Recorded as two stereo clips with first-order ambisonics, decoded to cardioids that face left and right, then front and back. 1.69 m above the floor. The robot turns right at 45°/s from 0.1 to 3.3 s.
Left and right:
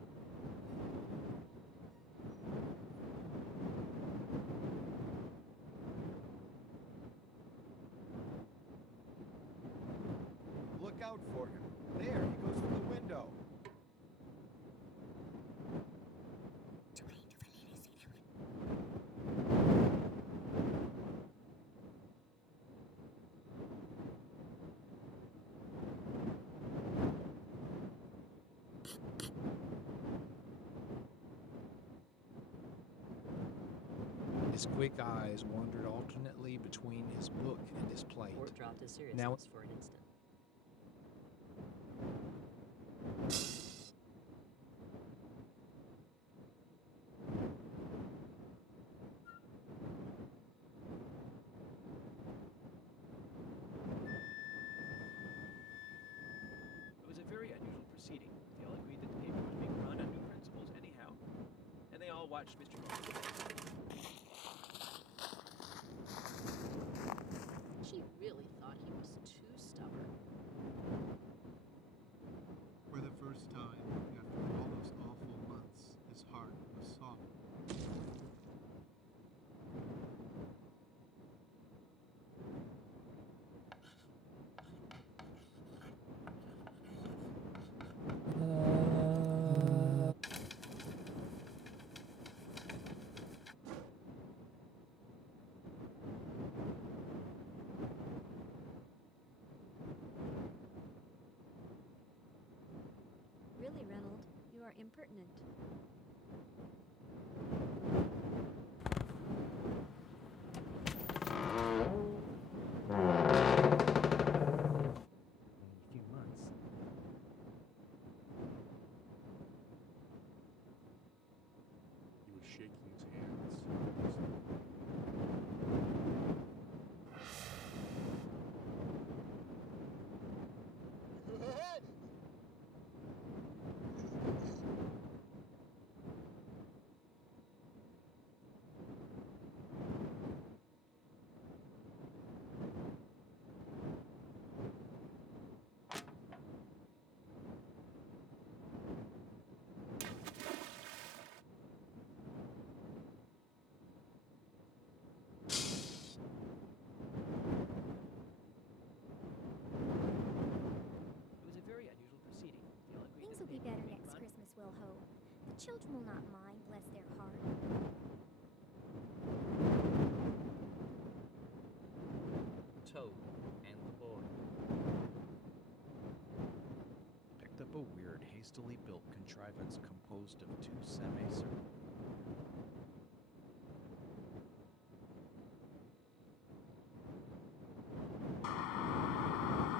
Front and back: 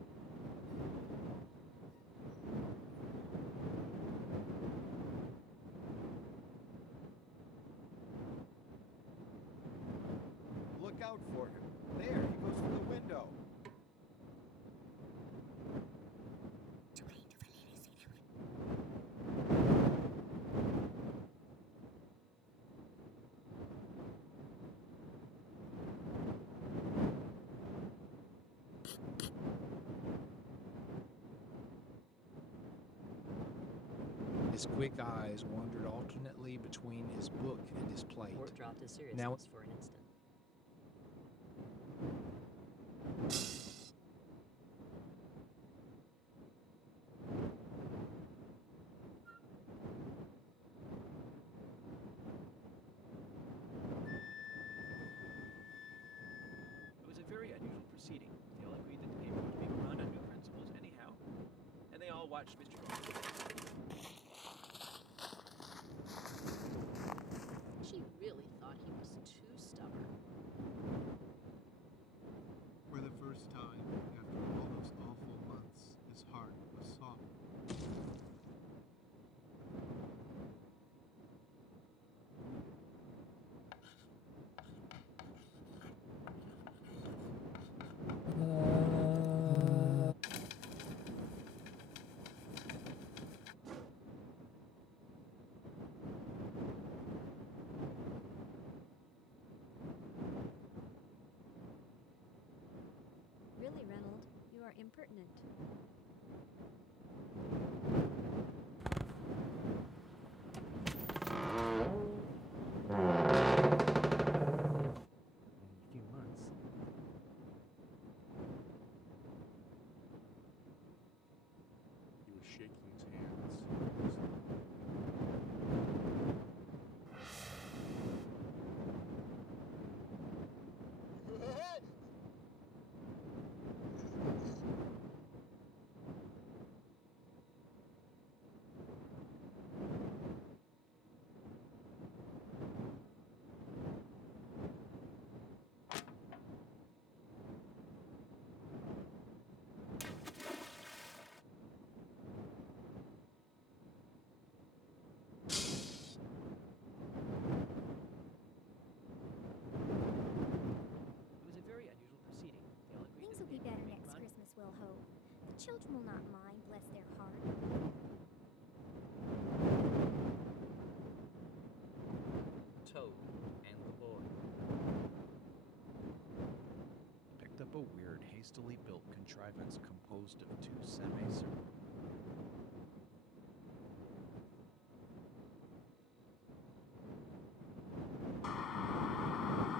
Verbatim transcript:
Look out for him. There, he goes through the window. His quick eyes wandered alternately between his book and his plate. Fort dropped his seriousness now, for an instant. It was a very unusual proceeding. They all agreed that the paper was being run on new principles anyhow, and they all watched Mister Norman. She really thought he was too stubborn. For the first time, after all those awful months, his heart was softened. Really, Reynold, you are impertinent. In a few months. He was shaking his hands. Things will be better next Christmas, we'll hope. The children will not mind, bless their heart. Toad and the boy. He picked up a weird, hastily built contrivance composed of two semicircles.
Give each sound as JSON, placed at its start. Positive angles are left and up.
{"t": 10.7, "sound": "a man speaking", "azimuth_deg": -15}
{"t": 13.7, "sound": "a snare drum", "azimuth_deg": -130}
{"t": 17.0, "sound": "whispering", "azimuth_deg": 165}
{"t": 28.8, "sound": "writing", "azimuth_deg": 0}
{"t": 34.5, "sound": "a man speaking", "azimuth_deg": 80}
{"t": 38.4, "sound": "a man speaking", "azimuth_deg": -95}
{"t": 43.3, "sound": "breaking glass", "azimuth_deg": -125}
{"t": 49.2, "sound": "a flute", "azimuth_deg": 105}
{"t": 54.0, "sound": "a flute", "azimuth_deg": 60}
{"t": 57.0, "sound": "a man speaking", "azimuth_deg": 135}
{"t": 62.5, "sound": "a drawer", "azimuth_deg": -115}
{"t": 63.9, "sound": "footsteps", "azimuth_deg": 85}
{"t": 67.8, "sound": "a woman speaking", "azimuth_deg": -125}
{"t": 72.9, "sound": "a man speaking", "azimuth_deg": -35}
{"t": 77.7, "sound": "a pop", "azimuth_deg": -65}
{"t": 83.7, "sound": "writing", "azimuth_deg": 0}
{"t": 88.3, "sound": "singing", "azimuth_deg": -40}
{"t": 90.2, "sound": "a crack", "azimuth_deg": 10}
{"t": 93.7, "sound": "a whoosh", "azimuth_deg": -120}
{"t": 103.6, "sound": "a woman speaking", "azimuth_deg": 0}
{"t": 108.8, "sound": "a door slam", "azimuth_deg": 95}
{"t": 115.6, "sound": "a man speaking", "azimuth_deg": 85}
{"t": 122.3, "sound": "a man speaking", "azimuth_deg": -35}
{"t": 127.1, "sound": "a whoosh", "azimuth_deg": -100}
{"t": 131.1, "sound": "laughter", "azimuth_deg": -50}
{"t": 145.9, "sound": "crushing", "azimuth_deg": 0}
{"t": 150.0, "sound": "a splash", "azimuth_deg": -85}
{"t": 155.5, "sound": "breaking glass", "azimuth_deg": 65}
{"t": 161.4, "sound": "a man speaking", "azimuth_deg": 110}
{"t": 163.2, "sound": "a woman speaking", "azimuth_deg": -5}
{"t": 172.8, "sound": "a man speaking", "azimuth_deg": 0}
{"t": 177.3, "sound": "a man speaking", "azimuth_deg": -175}
{"t": 188.4, "sound": "a siren", "azimuth_deg": 60}